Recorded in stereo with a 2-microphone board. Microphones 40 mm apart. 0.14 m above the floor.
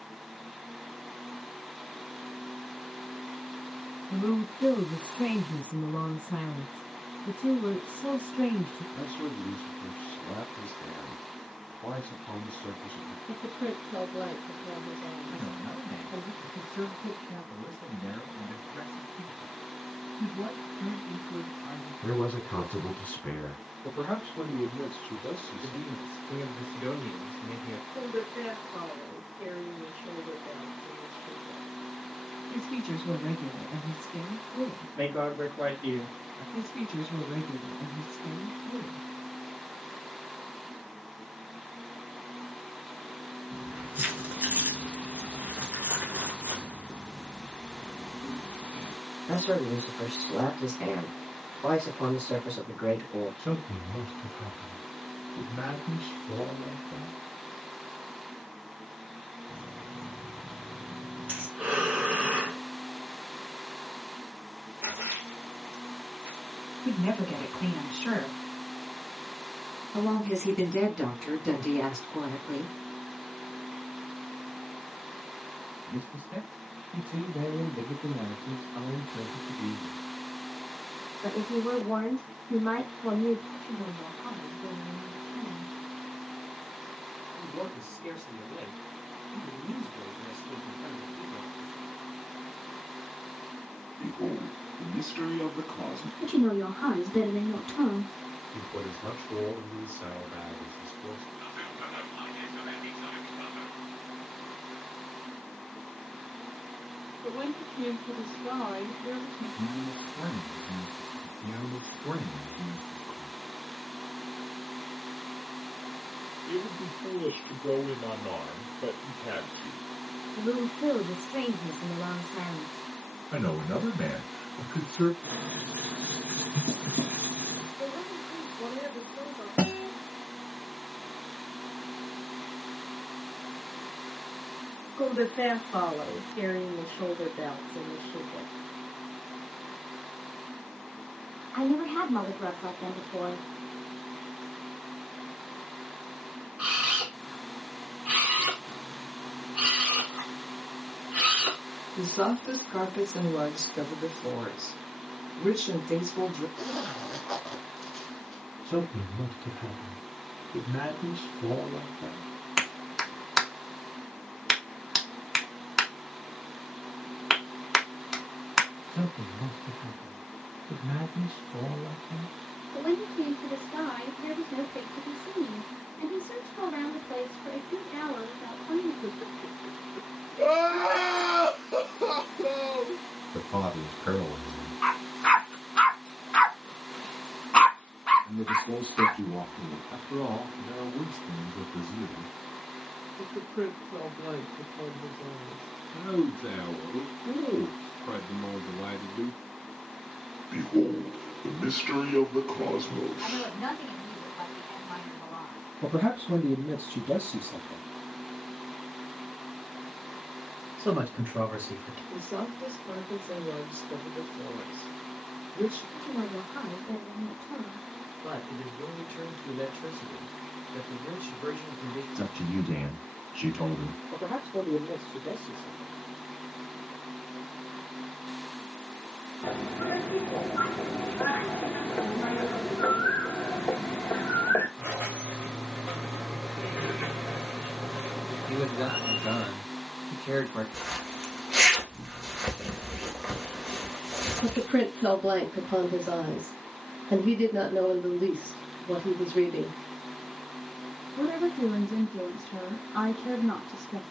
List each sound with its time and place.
4.1 s a woman speaking: 30° left (ahead or behind), 1.8 m
8.9 s a man speaking: 30° left (ahead or behind), 1.2 m
13.3 s a woman speaking: 45° right (ahead or behind), 1.8 m
15.3 s a man speaking: 5° left (ahead or behind), 1.5 m
22.0 s a man speaking: 35° left (ahead or behind), 1.4 m
23.8 s a man speaking: 30° left (ahead or behind), 1.1 m
25.6 s a man speaking: 35° right (ahead or behind), 1.8 m
27.9 s a woman speaking: 50° right (ahead or behind), 2 m
32.5 s a woman speaking: centre (ahead or behind), 1.1 m
35.0 s a man speaking: 40° right (ahead or behind), 2.0 m
36.5 s a woman speaking: 5° right (ahead or behind), 1.1 m
43.5 s keys jangling: 50° right (ahead or behind), 1.2 m
49.3 s a man speaking: 15° right (ahead or behind), 1.7 m
53.4 s a man speaking: 10° left (ahead or behind), 1.3 m
59.5 s keys jangling: 40° right (ahead or behind), 1.6 m
61.6 s breathing: 30° right (ahead or behind), 1.1 m
64.8 s a splash: 65° right (ahead or behind), 1.6 m
66.8 s a woman speaking: 20° left (ahead or behind), 1.2 m
69.9 s a woman speaking: 10° right (ahead or behind), 1.7 m
75.9 s a man speaking: 35° right (ahead or behind), 1.2 m
81.2 s a woman speaking: 20° left (ahead or behind), 1.1 m
83.5 s a woman speaking: 5° right (ahead or behind), 1.7 m
87.3 s a man speaking: 5° left (ahead or behind), 1.8 m
94.0 s a man speaking: 5° right (ahead or behind), 1.0 m
96.2 s a woman speaking: 5° right (ahead or behind), 1.7 m
98.5 s a man speaking: 45° right (ahead or behind), 2 m
101.4 s whispering: 55° right (ahead or behind), 2 m
107.2 s a woman speaking: 15° right (ahead or behind), 1.7 m
109.6 s a man speaking: 20° left (ahead or behind), 1.1 m
111.4 s a man speaking: 30° right (ahead or behind), 1.5 m
116.5 s a man speaking: 40° right (ahead or behind), 2 m
120.3 s a woman speaking: 20° right (ahead or behind), 1.4 m
123.3 s a man speaking: 5° right (ahead or behind), 1.2 m
125.2 s scissors: 45° right (ahead or behind), 1.0 m
127.8 s a woman speaking: 45° right (ahead or behind), 2 m
129.6 s a guitar: 40° right (ahead or behind), 1.3 m
135.0 s a woman speaking: 25° left (ahead or behind), 1.3 m
141.5 s a woman speaking: 25° left (ahead or behind), 1.4 m
146.6 s a camera shutter: 30° right (ahead or behind), 1.3 m
152.0 s a woman speaking: 10° right (ahead or behind), 1.7 m
156.6 s a zipper: 10° left (ahead or behind), 0.6 m
158.7 s a man speaking: 15° left (ahead or behind), 1.5 m
162.6 s a clap: 5° right (ahead or behind), 0.9 m
168.9 s a man speaking: 25° right (ahead or behind), 1.3 m
172.7 s a woman speaking: 25° left (ahead or behind), 1.3 m
179.0 s laughter: 40° right (ahead or behind), 2 m
180.4 s crying: 5° right (ahead or behind), 0.7 m
183.3 s a man speaking: 10° left (ahead or behind), 1.3 m
184.8 s a dog barking: 25° left (ahead or behind), 0.6 m
188.2 s a man speaking: 20° right (ahead or behind), 1.3 m
189.9 s a man speaking: 5° left (ahead or behind), 1.2 m
193.2 s a woman speaking: 35° right (ahead or behind), 1.9 m
195.9 s a man speaking: 25° left (ahead or behind), 1.2 m
200.5 s a man speaking: 20° right (ahead or behind), 1.7 m
203.2 s a woman speaking: 25° left (ahead or behind), 1.6 m
205.8 s a man speaking: 60° right (ahead or behind), 2.5 m
210.8 s a man speaking: 40° right (ahead or behind), 1.7 m
212.1 s a woman speaking: 50° right (ahead or behind), 1.9 m
215.9 s a woman speaking: centre (ahead or behind), 1.1 m
218.2 s a man speaking: 45° right (ahead or behind), 2 m
222.2 s a man speaking: 10° right (ahead or behind), 1.1 m
224.1 s a man speaking: 30° right (ahead or behind), 1.9 m
229.4 s a bird: 50° left (ahead or behind), 0.5 m
234.8 s a squeak: 40° right (ahead or behind), 1.4 m
238.5 s a man speaking: centre (ahead or behind), 1.1 m
240.7 s a zipper: 10° right (ahead or behind), 1.1 m
244.4 s a woman speaking: 40° right (ahead or behind), 1.9 m
251.2 s a woman speaking: 5° right (ahead or behind), 1.6 m